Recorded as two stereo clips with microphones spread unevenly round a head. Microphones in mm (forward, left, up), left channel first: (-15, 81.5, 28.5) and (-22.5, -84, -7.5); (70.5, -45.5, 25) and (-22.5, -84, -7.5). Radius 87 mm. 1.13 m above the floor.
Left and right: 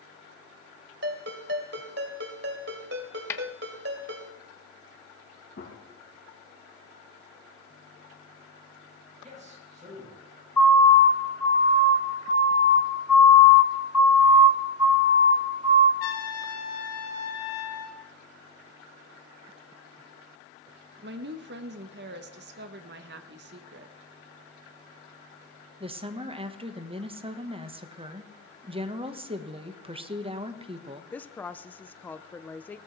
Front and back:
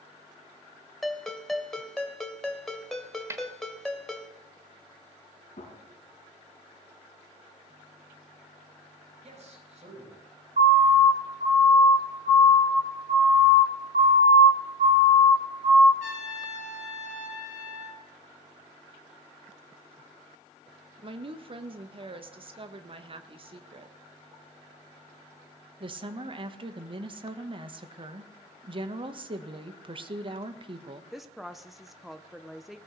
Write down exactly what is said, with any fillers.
My new friends in Paris discovered my happy secret. The summer after the Minnesota Massacre, General Sibley pursued our people. This process is called fertilization.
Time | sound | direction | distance
1.0 | a ringtone | 60° right | 2 m
3.3 | a snare drum | 120° left | 0.9 m
5.6 | a gunshot | 50° left | 4 m
9.2 | a man speaking | 145° right | 9.5 m
10.6 | a siren | 165° left | 5 m
16.0 | a trumpet | 70° left | 7.5 m
21.0 | a woman speaking | 120° right | 0.8 m
25.8 | a woman speaking | 145° right | 1.2 m
31.1 | a woman speaking | 175° right | 0.6 m